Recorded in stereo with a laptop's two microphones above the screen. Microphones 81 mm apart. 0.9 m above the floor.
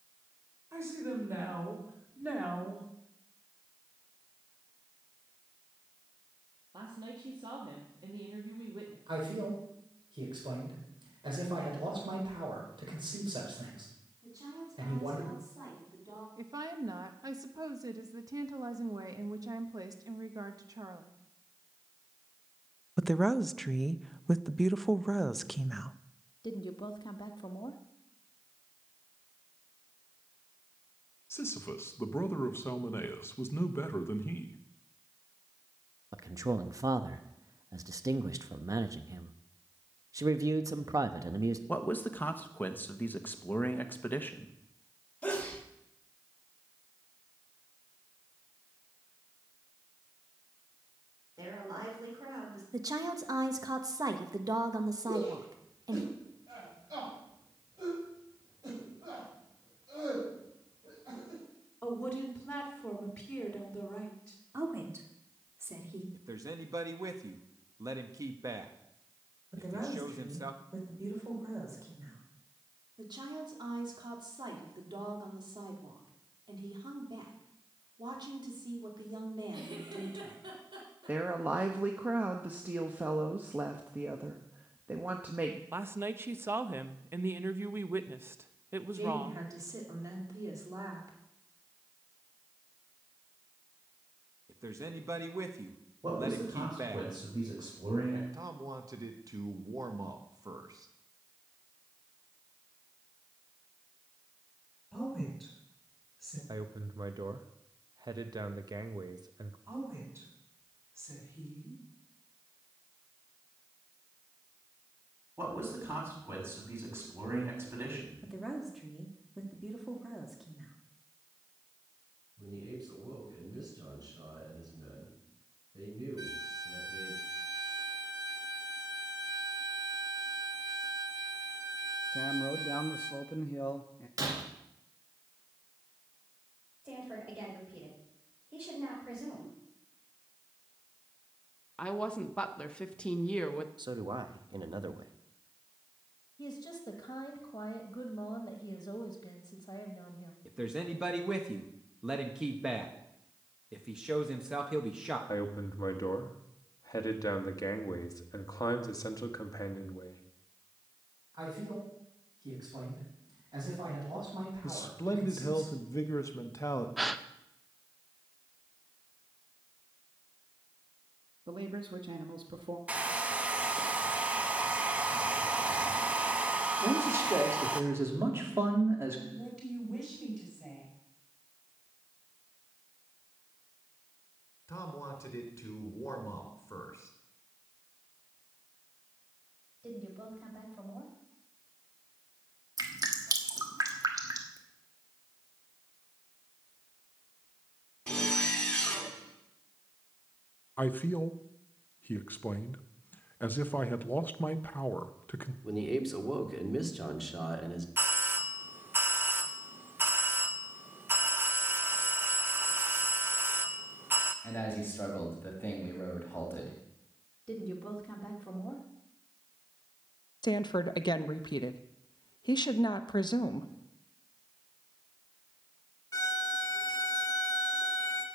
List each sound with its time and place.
0.7 s a woman speaking: 35° right (ahead or behind), 3.5 m; by 2.9 s 5° right (ahead or behind), 1.8 m
6.7 s a woman speaking: 65° right (ahead or behind), 1.5 m
9.1 s a man speaking: 80° right, 4.5 m
14.2 s a woman speaking: 50° right (ahead or behind), 6 m
16.4 s a woman speaking: 50° right (ahead or behind), 1.0 m
23.0 s a woman speaking: 5° left (ahead or behind), 0.5 m
26.4 s a woman speaking: 65° left (ahead or behind), 1.0 m
31.3 s a man speaking: 30° left (ahead or behind), 0.9 m
36.1 s a man speaking: 40° right (ahead or behind), 0.7 m
41.7 s a man speaking: 25° left (ahead or behind), 1.1 m
45.2 s a sneeze: 15° left (ahead or behind), 1.9 m
51.4 s a woman speaking: 55° right (ahead or behind), 3 m
52.7 s a woman speaking: 50° right (ahead or behind), 1.2 m
55.0 s a shout: 45° right (ahead or behind), 6 m
61.8 s a woman speaking: 10° left (ahead or behind), 2.0 m
64.5 s a woman speaking: 30° right (ahead or behind), 2.5 m
66.1 s a man speaking: 45° right (ahead or behind), 1.2 m
69.5 s a woman speaking: 40° right (ahead or behind), 3.5 m
73.0 s a woman speaking: 65° right (ahead or behind), 2.5 m
79.5 s a giggle: 70° right (ahead or behind), 4 m
81.1 s a woman speaking: 20° right (ahead or behind), 1.0 m
85.7 s a woman speaking: 30° right (ahead or behind), 0.8 m
88.9 s a woman speaking: 45° right (ahead or behind), 2 m
94.5 s a man speaking: 35° right (ahead or behind), 1.2 m
96.0 s a man speaking: 55° right (ahead or behind), 4 m
98.3 s a man speaking: 45° right (ahead or behind), 1.0 m
104.9 s a woman speaking: centre (ahead or behind), 5 m
106.5 s a man speaking: 55° right (ahead or behind), 0.7 m
109.7 s a woman speaking: 35° right (ahead or behind), 6.5 m
115.4 s a man speaking: 30° right (ahead or behind), 6.5 m
118.2 s a woman speaking: centre (ahead or behind), 1.7 m
122.4 s a man speaking: 60° right (ahead or behind), 7 m
126.2 s a violin: 55° right (ahead or behind), 1.6 m
132.1 s a man speaking: 30° left (ahead or behind), 0.8 m
134.2 s breaking glass: 45° right (ahead or behind), 3 m
136.8 s a woman speaking: 25° right (ahead or behind), 4 m
141.8 s a woman speaking: 10° left (ahead or behind), 0.6 m
143.8 s a man speaking: 65° right (ahead or behind), 0.8 m
146.4 s a woman speaking: 50° left (ahead or behind), 1.4 m
150.4 s a man speaking: 10° right (ahead or behind), 1.2 m
155.3 s a man speaking: 45° left (ahead or behind), 1.2 m
161.3 s a man speaking: 55° right (ahead or behind), 6 m
164.6 s a man speaking: 40° left (ahead or behind), 1.0 m
167.0 s a gasp: centre (ahead or behind), 0.6 m
171.5 s a man speaking: 75° right (ahead or behind), 1.1 m
172.9 s a hair dryer: 20° right (ahead or behind), 0.5 m
176.8 s a man speaking: 30° right (ahead or behind), 2.5 m
179.3 s a woman speaking: 5° right (ahead or behind), 4.5 m
184.7 s a man speaking: 35° left (ahead or behind), 3 m
189.8 s a woman speaking: 20° right (ahead or behind), 5.5 m
192.8 s dripping: 50° right (ahead or behind), 1.3 m
198.1 s a zipper: 10° left (ahead or behind), 1.5 m
200.8 s a man speaking: 20° left (ahead or behind), 0.5 m
205.6 s a man speaking: centre (ahead or behind), 1.9 m
208.0 s a doorbell: 25° right (ahead or behind), 0.7 m
214.4 s a man speaking: 25° left (ahead or behind), 1.8 m
217.5 s a woman speaking: 15° left (ahead or behind), 2.5 m
220.4 s a woman speaking: 60° left (ahead or behind), 0.6 m
226.1 s a violin: 45° left (ahead or behind), 1.3 m